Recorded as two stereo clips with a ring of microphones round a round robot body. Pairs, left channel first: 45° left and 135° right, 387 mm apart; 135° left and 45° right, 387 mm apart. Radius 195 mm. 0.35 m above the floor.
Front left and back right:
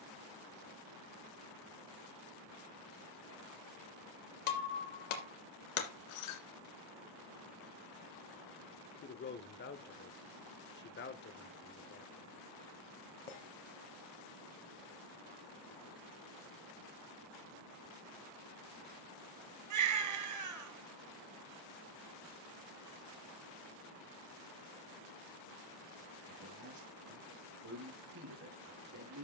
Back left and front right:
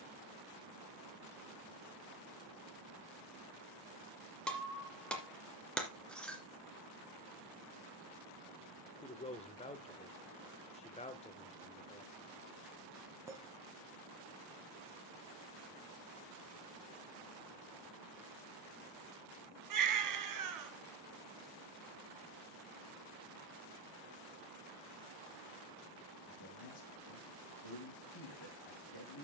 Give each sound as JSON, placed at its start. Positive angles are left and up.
{"t": 4.5, "sound": "breaking glass", "azimuth_deg": 45, "distance_m": 2.5}
{"t": 9.0, "sound": "a man speaking", "azimuth_deg": 75, "distance_m": 0.9}
{"t": 13.3, "sound": "a clink", "azimuth_deg": 40, "distance_m": 1.7}
{"t": 19.7, "sound": "a baby crying", "azimuth_deg": -90, "distance_m": 2.5}
{"t": 26.3, "sound": "a man speaking", "azimuth_deg": 170, "distance_m": 5.0}